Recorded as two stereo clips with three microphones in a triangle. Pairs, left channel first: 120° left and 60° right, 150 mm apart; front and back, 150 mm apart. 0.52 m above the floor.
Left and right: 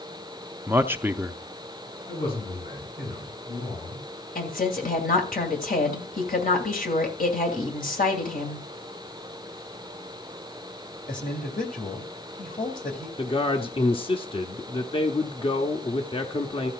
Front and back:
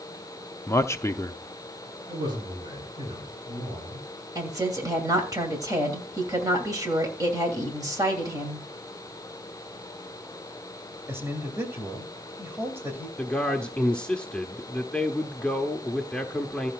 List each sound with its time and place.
0.7 s a man speaking: 15° right, 0.6 m
2.1 s a man speaking: 120° left, 6.5 m
4.3 s a woman speaking: 115° left, 2.5 m
11.1 s a man speaking: 105° left, 2.5 m
13.2 s a man speaking: 80° left, 0.9 m